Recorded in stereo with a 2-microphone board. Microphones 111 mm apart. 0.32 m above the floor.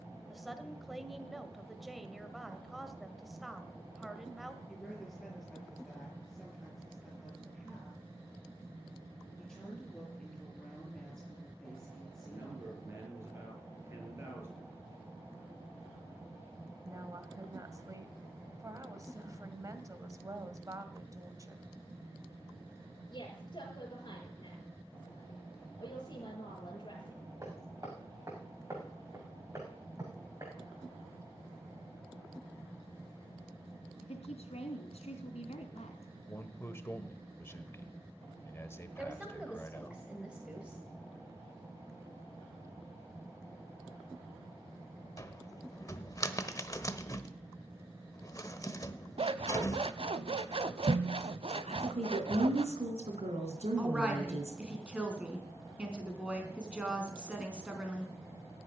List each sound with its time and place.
0.3 s a woman speaking: centre (ahead or behind), 1.6 m
4.7 s a woman speaking: centre (ahead or behind), 6.5 m
9.4 s a woman speaking: 5° left (ahead or behind), 6.5 m
12.2 s a man speaking: 25° right (ahead or behind), 7 m
16.9 s a woman speaking: 30° right (ahead or behind), 1.6 m
23.1 s a woman speaking: 45° left (ahead or behind), 6 m
27.4 s hammering: 30° right (ahead or behind), 6.5 m
34.0 s a woman speaking: 70° left (ahead or behind), 3 m
36.3 s a man speaking: 25° left (ahead or behind), 1.2 m
39.0 s a woman speaking: 10° right (ahead or behind), 2.0 m
45.2 s a cupboard door: 30° left (ahead or behind), 1.0 m
49.2 s scissors: 60° right (ahead or behind), 0.7 m
51.6 s a woman speaking: 75° right (ahead or behind), 3.5 m
53.8 s a woman speaking: 10° right (ahead or behind), 3.5 m